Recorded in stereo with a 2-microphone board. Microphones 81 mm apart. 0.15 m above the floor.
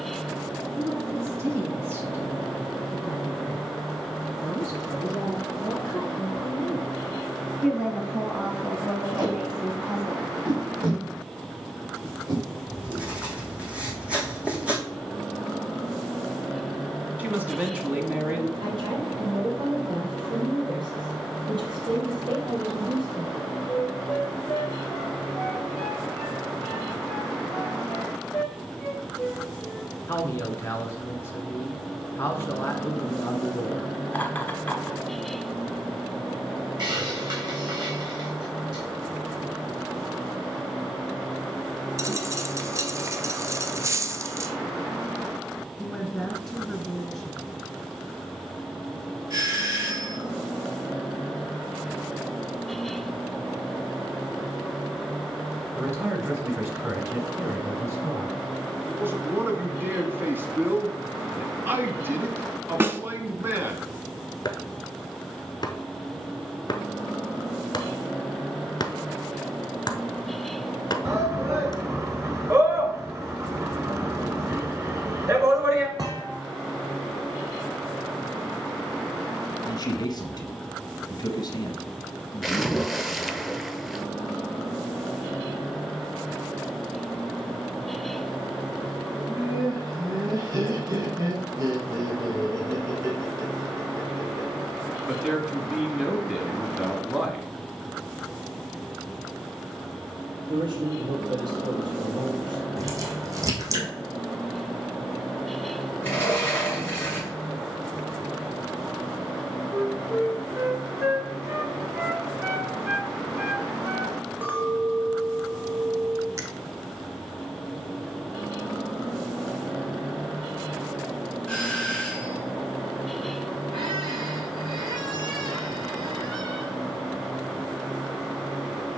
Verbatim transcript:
She must eventually marry. I tried to notify the gun for years, which explains the state I was used to. Tell me, young talisman, said he, how shall I open the door? He went back to her village. The retired dressmaker's courage yet carried her thus far. It wasn't one of you damn-faced Bill. I did it. I'm plain mad. And she hastened to him and took his hand. But there can be no day without light. The Richmond looked at his clothes for holders.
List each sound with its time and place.
0.8 s a woman speaking: 35° right (ahead or behind), 2.5 m; by 6.9 s 45° left (ahead or behind), 2.5 m
7.6 s a woman speaking: 10° right (ahead or behind), 1.5 m
9.2 s tape being pulled: 60° right (ahead or behind), 3.5 m
12.7 s writing: 15° right (ahead or behind), 2 m
17.2 s a woman speaking: 20° right (ahead or behind), 1.1 m
18.6 s a woman speaking: 70° right (ahead or behind), 3.5 m
23.3 s a flute: 20° left (ahead or behind), 2.5 m
30.1 s a man speaking: 25° left (ahead or behind), 1.6 m
34.1 s laughter: 20° left (ahead or behind), 1.1 m
36.8 s a hiss: 65° right (ahead or behind), 4 m
42.0 s a dropped coin: 40° right (ahead or behind), 0.6 m
45.8 s a woman speaking: centre (ahead or behind), 1.5 m
49.3 s a doorbell: 50° right (ahead or behind), 4 m
55.8 s a man speaking: 30° right (ahead or behind), 2.0 m
58.9 s a man speaking: 25° right (ahead or behind), 1.1 m
62.8 s a snare drum: 25° right (ahead or behind), 0.6 m
64.5 s chopping: 60° left (ahead or behind), 0.8 m
71.0 s a shout: 35° right (ahead or behind), 1.6 m
76.0 s a thud: 45° right (ahead or behind), 1.5 m
79.7 s a man speaking: 50° left (ahead or behind), 1.9 m
82.4 s a splash: 5° right (ahead or behind), 0.6 m
89.1 s laughter: 50° right (ahead or behind), 3.5 m
95.1 s a man speaking: 5° right (ahead or behind), 1.4 m
100.5 s a man speaking: 70° right (ahead or behind), 3.5 m
102.8 s a crack: 40° right (ahead or behind), 1.8 m
106.0 s a sliding door: 25° left (ahead or behind), 3 m
109.7 s a flute: 35° right (ahead or behind), 1.0 m
114.4 s a clink: 20° right (ahead or behind), 1.2 m
116.4 s a finger snap: 40° right (ahead or behind), 1.1 m
121.5 s a doorbell: 10° left (ahead or behind), 1.7 m
123.7 s a squeak: 80° right, 3.5 m